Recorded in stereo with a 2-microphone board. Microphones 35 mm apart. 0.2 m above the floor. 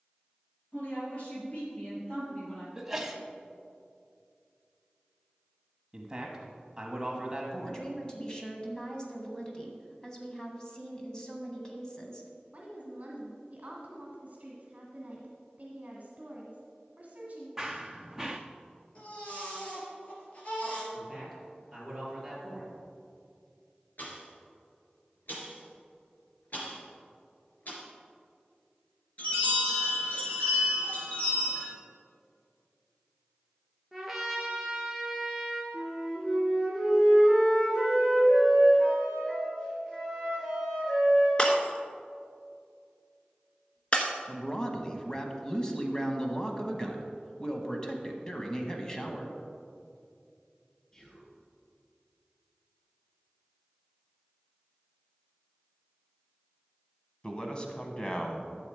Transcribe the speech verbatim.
Well, yeah, I wish you'd beat me and thump me when I In fact, I would offer that The forward. dreamer, to be sure, denies their validity, as we have seen in so many cases. When he was in London, he often walked the streets half the night, thinking out his stories, or searching. In fact, I would offer that forward. A broadleaf wrapped loosely round the lock of a gun will protect it during a heavy shower. So let us come down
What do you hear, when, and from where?
0.7 s a woman speaking: 50° left (ahead or behind), 4 m; by 2.6 s 25° left (ahead or behind), 6 m
2.8 s a sneeze: 10° right (ahead or behind), 1.2 m
5.9 s a man speaking: 20° right (ahead or behind), 1.1 m
7.7 s a woman speaking: 20° left (ahead or behind), 1.6 m
12.5 s a woman speaking: 45° right (ahead or behind), 1.8 m
17.6 s running footsteps: 5° right (ahead or behind), 0.8 m
18.9 s a baby crying: 40° left (ahead or behind), 3.5 m
20.9 s a man speaking: centre (ahead or behind), 4 m
24.0 s a pop: 60° left (ahead or behind), 3.5 m
29.2 s a chime: 45° left (ahead or behind), 4 m
33.9 s a trumpet: 5° right (ahead or behind), 1.9 m
35.7 s a flute: 15° left (ahead or behind), 3 m
41.4 s breaking glass: 30° left (ahead or behind), 1.2 m
44.3 s a man speaking: 20° left (ahead or behind), 1.2 m
50.9 s whispering: 20° left (ahead or behind), 3 m
57.2 s a man speaking: 25° left (ahead or behind), 1.1 m